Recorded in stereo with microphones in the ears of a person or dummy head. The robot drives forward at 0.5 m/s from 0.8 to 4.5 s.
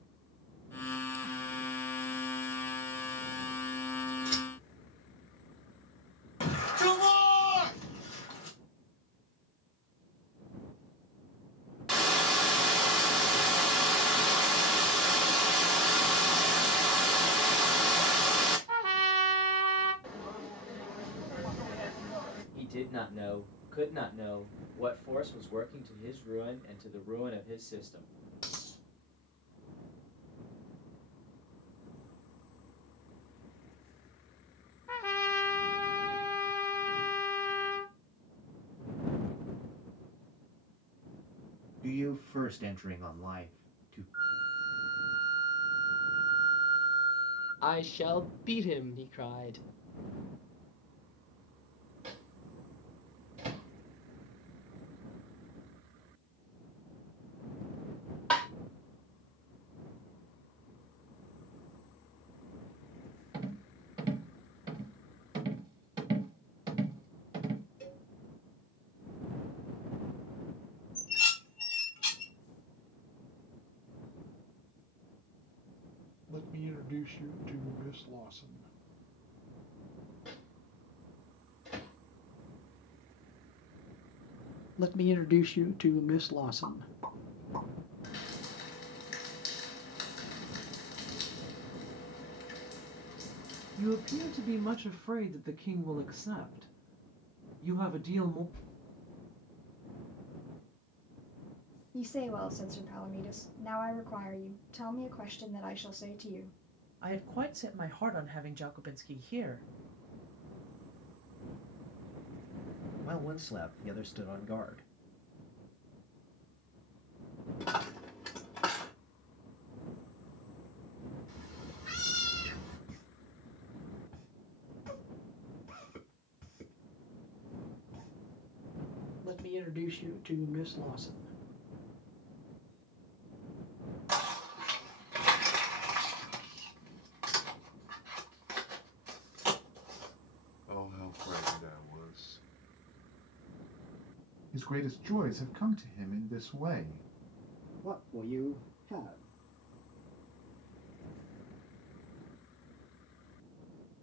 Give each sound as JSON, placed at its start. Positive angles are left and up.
{"t": 4.2, "sound": "scissors", "side_deg": 15, "distance_m": 2.0}
{"t": 6.4, "sound": "a shout", "side_deg": 25, "distance_m": 1.8}
{"t": 11.9, "sound": "a hiss", "side_deg": 0, "distance_m": 0.9}
{"t": 18.7, "sound": "a trumpet", "side_deg": -25, "distance_m": 1.1}
{"t": 20.0, "sound": "frying", "side_deg": 5, "distance_m": 0.7}
{"t": 22.5, "sound": "a man speaking", "side_deg": 0, "distance_m": 2.5}
{"t": 28.4, "sound": "a dropped coin", "side_deg": 20, "distance_m": 2.0}
{"t": 34.9, "sound": "a trumpet", "side_deg": 15, "distance_m": 0.5}
{"t": 41.8, "sound": "a man speaking", "side_deg": -15, "distance_m": 2.5}
{"t": 44.1, "sound": "a flute", "side_deg": -15, "distance_m": 0.9}
{"t": 47.6, "sound": "a woman speaking", "side_deg": 35, "distance_m": 0.5}
{"t": 52.0, "sound": "a microwave", "side_deg": -35, "distance_m": 1.0}
{"t": 58.3, "sound": "tapping", "side_deg": 5, "distance_m": 2.5}
{"t": 63.3, "sound": "a rattle", "side_deg": -25, "distance_m": 0.9}
{"t": 67.8, "sound": "a cowbell", "side_deg": 10, "distance_m": 2.5}
{"t": 71.0, "sound": "dishes clattering", "side_deg": 25, "distance_m": 1.4}
{"t": 76.3, "sound": "a man speaking", "side_deg": -15, "distance_m": 1.6}
{"t": 80.2, "sound": "a microwave", "side_deg": 5, "distance_m": 1.8}
{"t": 84.8, "sound": "a man speaking", "side_deg": 75, "distance_m": 0.6}
{"t": 86.6, "sound": "a pop", "side_deg": -15, "distance_m": 2.0}
{"t": 88.0, "sound": "dripping", "side_deg": 50, "distance_m": 1.2}
{"t": 93.8, "sound": "a woman speaking", "side_deg": -15, "distance_m": 2.0}
{"t": 98.5, "sound": "a whoosh", "side_deg": 35, "distance_m": 1.2}
{"t": 101.9, "sound": "a woman speaking", "side_deg": 15, "distance_m": 1.2}
{"t": 107.0, "sound": "a woman speaking", "side_deg": -45, "distance_m": 0.8}
{"t": 113.0, "sound": "a man speaking", "side_deg": 10, "distance_m": 0.6}
{"t": 117.6, "sound": "a dropped coin", "side_deg": 15, "distance_m": 1.4}
{"t": 121.3, "sound": "a cat meowing", "side_deg": 20, "distance_m": 2.0}
{"t": 122.9, "sound": "a pop", "side_deg": 10, "distance_m": 2.5}
{"t": 129.2, "sound": "a man speaking", "side_deg": 0, "distance_m": 2.0}
{"t": 134.1, "sound": "knocking", "side_deg": -15, "distance_m": 1.3}
{"t": 140.7, "sound": "a man speaking", "side_deg": 50, "distance_m": 1.0}
{"t": 144.5, "sound": "a man speaking", "side_deg": -25, "distance_m": 1.3}
{"t": 147.8, "sound": "a man speaking", "side_deg": -15, "distance_m": 2.5}